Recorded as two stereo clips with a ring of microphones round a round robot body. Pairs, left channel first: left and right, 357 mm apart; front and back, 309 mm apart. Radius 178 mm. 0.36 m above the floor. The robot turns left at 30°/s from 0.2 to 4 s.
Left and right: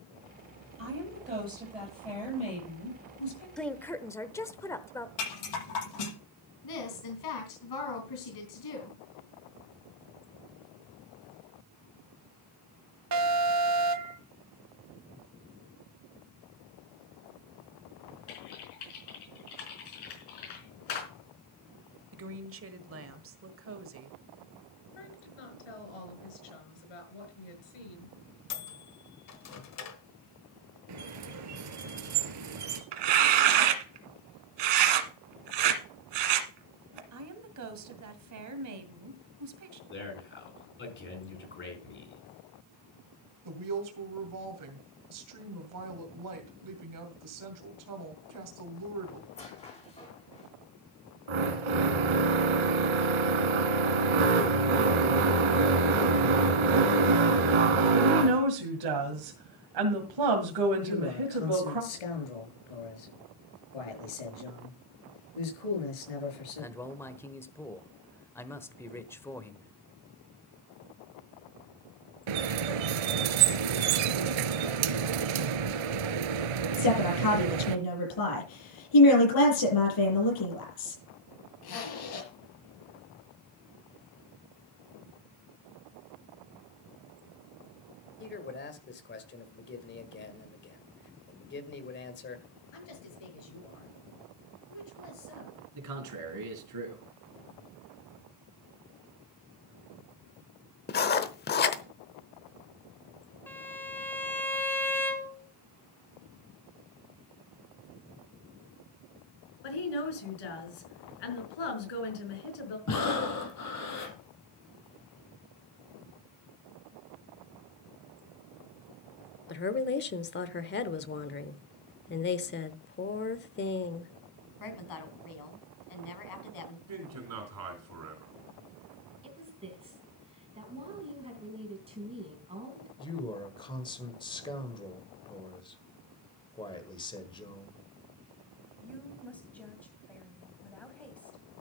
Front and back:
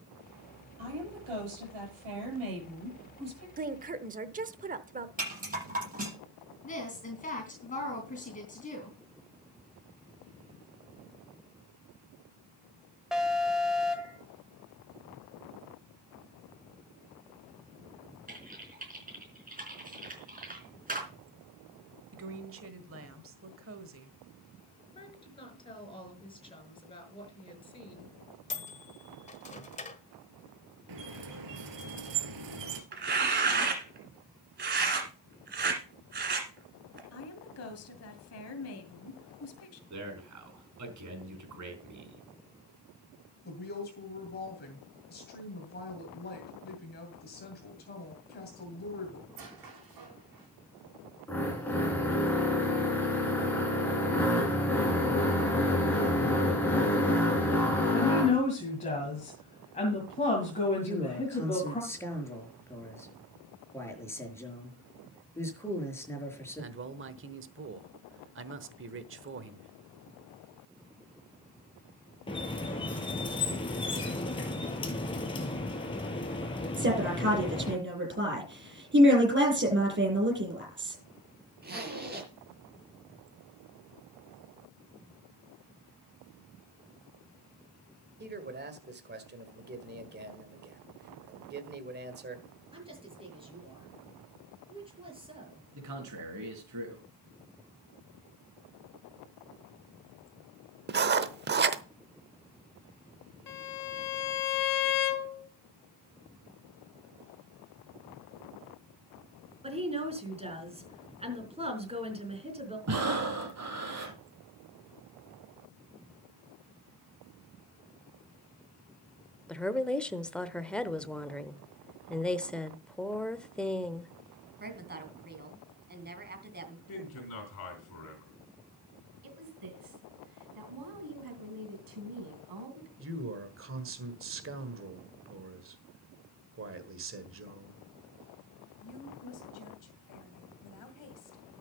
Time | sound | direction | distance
0.8 | a woman speaking | 145° right | 9.5 m
3.6 | a woman speaking | 175° left | 0.9 m
5.2 | a rattle | 115° left | 7.5 m
6.6 | a woman speaking | 65° left | 3.5 m
13.1 | an alarm | 90° right | 0.8 m
18.3 | typing on a keyboard | 115° left | 4.5 m
22.1 | a woman speaking | 135° right | 1.3 m
24.9 | a woman speaking | 75° left | 6 m
28.5 | a microwave | 60° left | 1.7 m
30.9 | a squeak | 140° right | 1.4 m
32.9 | tearing paper | 115° right | 1.5 m
37.1 | a woman speaking | 45° right | 1.9 m
39.9 | a man speaking | 150° left | 4.5 m
43.5 | a woman speaking | 60° right | 2.5 m
49.3 | a squeak | 165° left | 4 m
51.3 | a drill | 85° right | 2 m
57.9 | a woman speaking | 70° right | 2 m
60.8 | a man speaking | 80° left | 5.5 m
66.6 | a man speaking | 170° left | 1.0 m
72.3 | a squeak | 75° right | 0.8 m
76.8 | a woman speaking | 125° left | 8 m
81.6 | a zipper | 120° left | 6 m
88.2 | a man speaking | 140° left | 1.9 m
92.7 | a woman speaking | 105° left | 7 m
95.7 | a man speaking | 135° right | 4 m
100.9 | writing | 140° left | 1.0 m
103.5 | a violin | 5° left | 1.6 m
109.6 | a woman speaking | 110° left | 4.5 m
112.9 | breathing | 140° left | 3 m
119.5 | a woman speaking | 85° left | 0.9 m
124.6 | a woman speaking | 120° left | 3 m
126.9 | a man speaking | 50° right | 4 m
129.2 | a woman speaking | 165° right | 3.5 m
133.0 | a man speaking | 160° left | 1.8 m
138.7 | a woman speaking | 5° left | 2.5 m